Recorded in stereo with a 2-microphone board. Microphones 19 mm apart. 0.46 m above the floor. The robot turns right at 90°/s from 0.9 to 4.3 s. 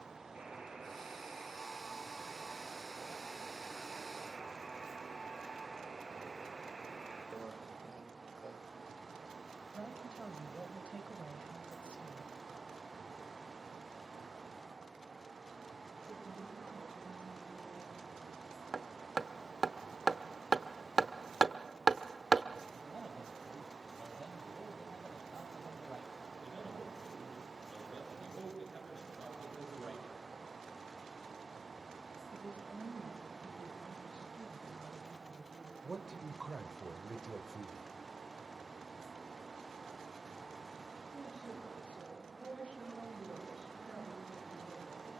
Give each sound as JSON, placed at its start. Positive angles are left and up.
{"t": 0.3, "sound": "a buzzer", "azimuth_deg": -115, "distance_m": 7.0}
{"t": 7.3, "sound": "a microwave", "side_deg": 30, "distance_m": 1.2}
{"t": 9.7, "sound": "a woman speaking", "side_deg": -60, "distance_m": 2.0}
{"t": 16.1, "sound": "a woman speaking", "side_deg": 40, "distance_m": 6.5}
{"t": 18.7, "sound": "hammering", "side_deg": 5, "distance_m": 0.8}
{"t": 22.7, "sound": "a man speaking", "side_deg": 5, "distance_m": 2.5}
{"t": 26.3, "sound": "a man speaking", "side_deg": -60, "distance_m": 8.5}
{"t": 32.3, "sound": "a woman speaking", "side_deg": 60, "distance_m": 2.5}
{"t": 35.8, "sound": "a man speaking", "side_deg": 30, "distance_m": 1.7}
{"t": 41.1, "sound": "a woman speaking", "side_deg": -80, "distance_m": 8.5}